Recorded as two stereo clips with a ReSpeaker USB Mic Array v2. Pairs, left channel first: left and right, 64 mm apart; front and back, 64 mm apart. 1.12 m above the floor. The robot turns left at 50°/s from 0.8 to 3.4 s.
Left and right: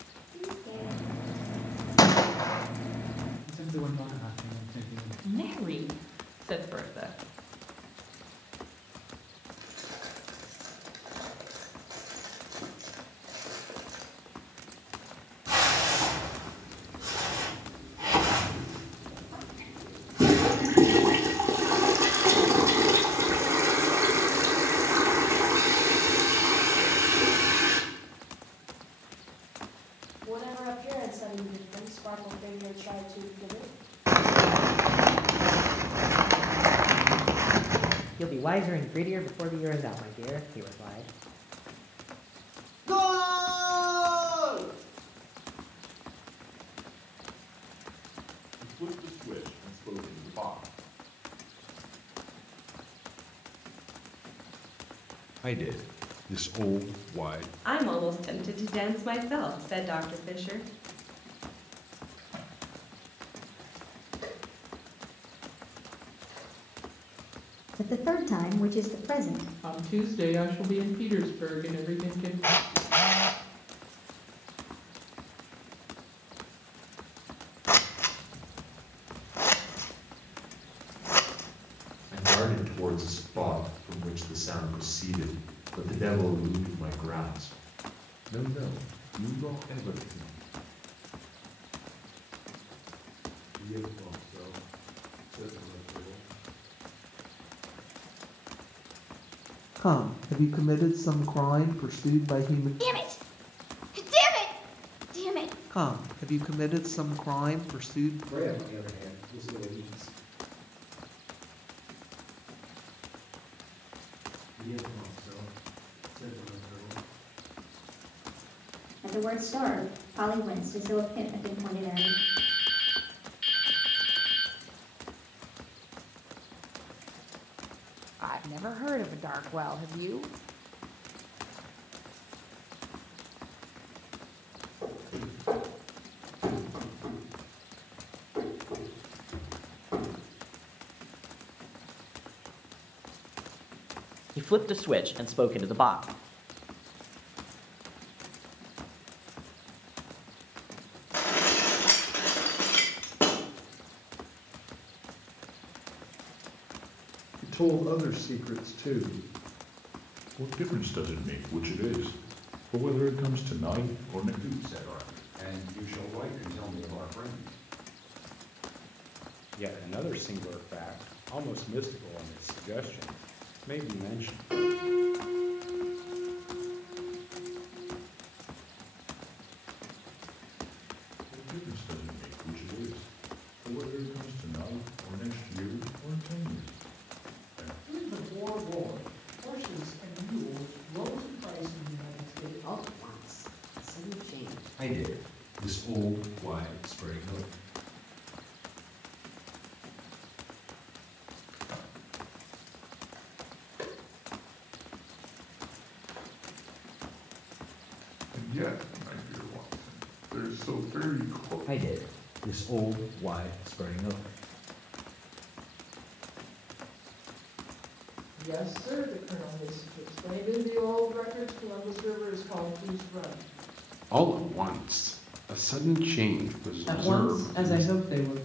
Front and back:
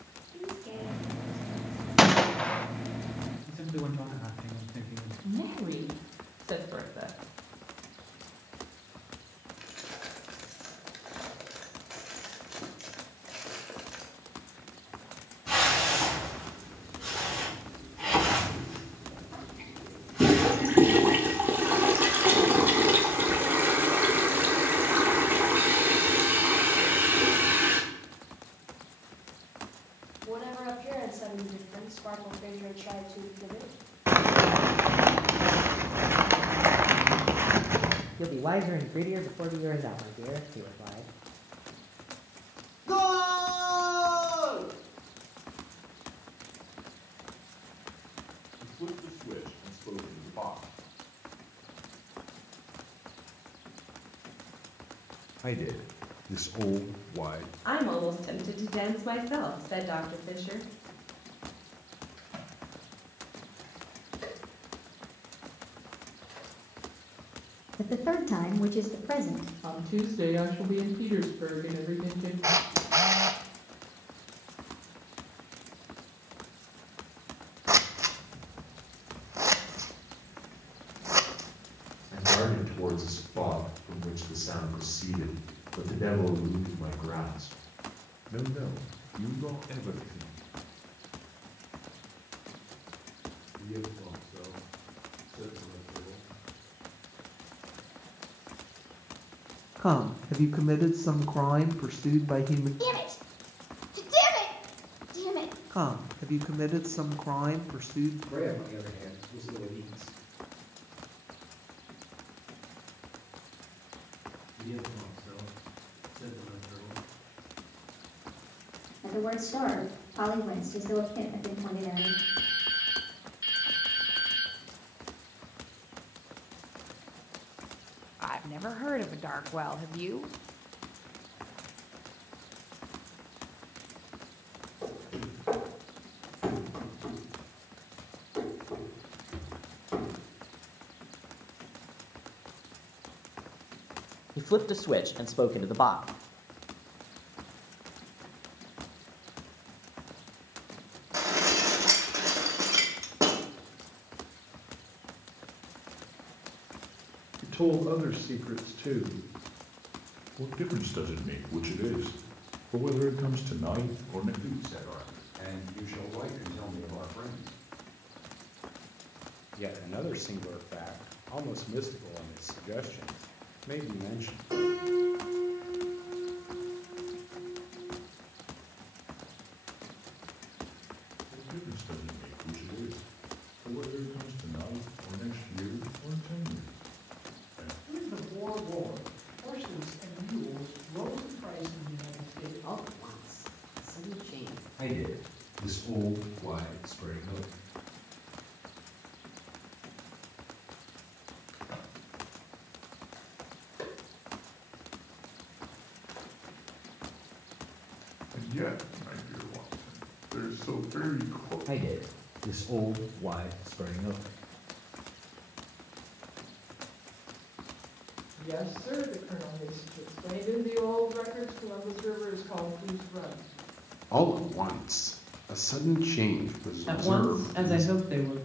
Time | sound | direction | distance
0.3 | a woman speaking | 120° left | 5 m
2.0 | a gunshot | 95° left | 0.7 m
3.5 | a man speaking | 65° left | 2.5 m
5.2 | a woman speaking | 165° right | 1.4 m
9.6 | keys jangling | 100° right | 1.5 m
15.5 | a whoosh | 85° right | 4.5 m
20.2 | a toilet flushing | 125° right | 1.1 m
30.2 | a woman speaking | 105° right | 4 m
34.1 | crumpling | 130° right | 0.6 m
38.2 | a man speaking | 165° left | 0.7 m
42.9 | a shout | 35° right | 4 m
48.6 | a man speaking | 35° right | 2 m
55.4 | a man speaking | 10° left | 0.7 m
57.6 | a woman speaking | 10° left | 2 m
62.2 | a crack | 100° right | 5 m
67.8 | a woman speaking | 45° left | 1.4 m
69.6 | a woman speaking | 170° left | 1.5 m
72.4 | a camera shutter | 145° left | 0.6 m
77.7 | scissors | 140° left | 0.5 m
82.1 | a man speaking | 10° right | 3.5 m
88.3 | a man speaking | 75° left | 1.3 m
93.6 | a man speaking | 100° right | 3 m
99.8 | a woman speaking | 95° left | 0.6 m
102.8 | a shout | 10° left | 1.1 m
105.7 | a woman speaking | 165° left | 0.8 m
108.3 | a man speaking | 90° right | 2.5 m
114.6 | a man speaking | 115° right | 5 m
119.0 | a woman speaking | 30° right | 3 m
122.0 | dripping | 170° left | 1.4 m
128.2 | a woman speaking | 70° right | 0.6 m
134.8 | knocking | 80° right | 4 m
139.3 | a drawer | 115° left | 0.8 m
144.4 | a man speaking | 15° right | 0.6 m
151.1 | dishes clattering | 145° left | 1.3 m
157.4 | a man speaking | 125° left | 1.7 m
160.4 | a man speaking | 140° right | 1.6 m
164.4 | a man speaking | 35° right | 4 m
169.6 | a man speaking | 35° left | 1.1 m
174.5 | a piano | 160° right | 2.5 m
181.3 | a man speaking | 15° left | 3.5 m
187.8 | a man speaking | 115° right | 5 m
192.6 | a man speaking | 55° left | 1.7 m
194.8 | a man speaking | 5° right | 4.5 m
201.5 | a crack | 35° right | 1.9 m
208.3 | a man speaking | 45° right | 2 m
211.7 | a man speaking | 145° left | 0.9 m
218.4 | a woman speaking | 60° right | 3.5 m
224.1 | a man speaking | 25° right | 1.2 m
226.9 | a woman speaking | 120° left | 2.5 m